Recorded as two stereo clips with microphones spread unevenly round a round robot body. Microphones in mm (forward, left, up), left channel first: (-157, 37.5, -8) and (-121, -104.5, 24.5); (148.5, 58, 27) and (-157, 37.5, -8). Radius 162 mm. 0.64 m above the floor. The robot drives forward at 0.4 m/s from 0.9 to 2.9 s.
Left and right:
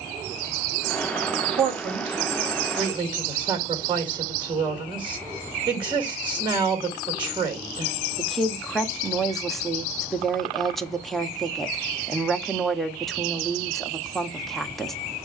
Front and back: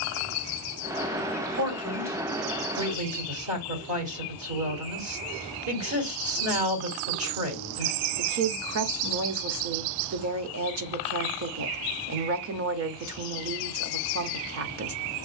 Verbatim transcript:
Portland, greatly to the sacrifice of its wilderness, exists now but for trade. The kid crept noiselessly to the very edge of the pear thicket and reconnoitered between the leaves of a clump of cactus.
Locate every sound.
1.5 s a man speaking: 125° right, 1.7 m; by 7.9 s 140° right, 2 m
8.2 s a woman speaking: straight behind, 0.7 m